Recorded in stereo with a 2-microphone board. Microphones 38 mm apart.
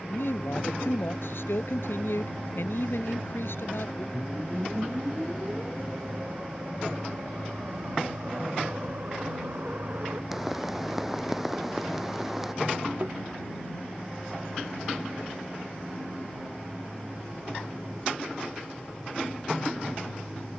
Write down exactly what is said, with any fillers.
Meanwhile, the tumult still continued and even increased among the people.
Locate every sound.
0.1 s a man speaking: 75° left (ahead or behind)
4.1 s a whoosh: 55° right (ahead or behind)
10.3 s a pop: 10° right (ahead or behind)
13.0 s a thud: 50° right (ahead or behind)